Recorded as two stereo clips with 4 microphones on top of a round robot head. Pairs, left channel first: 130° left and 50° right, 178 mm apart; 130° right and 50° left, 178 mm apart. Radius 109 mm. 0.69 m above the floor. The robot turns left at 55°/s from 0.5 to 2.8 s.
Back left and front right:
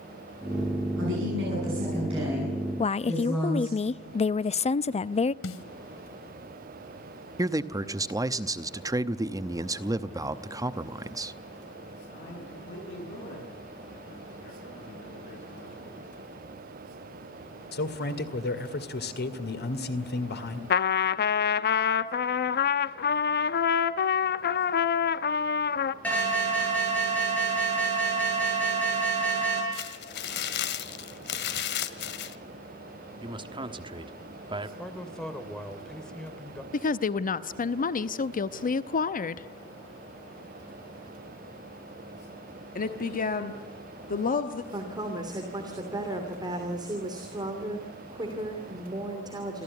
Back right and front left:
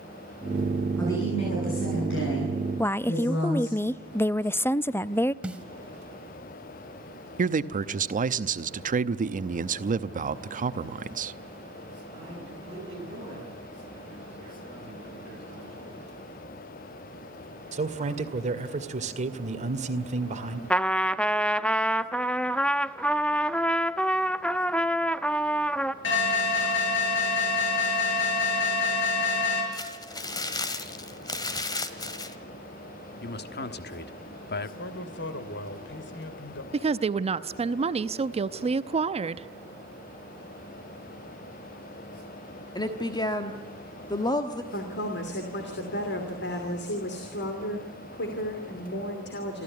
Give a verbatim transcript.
On the evening of the second day... Why, if you will believe me, they were the sons of that very... Here they purchased licenses to trade with the Indians who live about the copper mines. So frantic were their efforts to escape from the unseen thing behind. You must concentrate. By because they would not spend money so guiltily acquired. And it began. The love that Marcomas had much the better of the battle as he was stronger, quicker, and more intelligent.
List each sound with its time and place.
1.0 s a woman speaking: 45° right, 8 m; by 3.8 s 150° right, 8 m
2.8 s a woman speaking: 160° left, 0.5 m
5.4 s a snare drum: 135° left, 1.3 m
7.4 s a man speaking: 20° left, 0.8 m
12.1 s a man speaking: 110° left, 9.5 m
17.7 s a man speaking: 100° left, 2 m
20.7 s a trumpet: 150° left, 0.7 m
26.0 s an alarm: 150° right, 9 m
29.7 s crumpling: 160° left, 1.2 m
33.2 s a man speaking: 110° right, 1.3 m
34.8 s a man speaking: 145° right, 2.5 m
36.7 s a woman speaking: 100° left, 0.7 m
42.8 s a woman speaking: 165° left, 1.3 m
44.7 s a woman speaking: 115° right, 3 m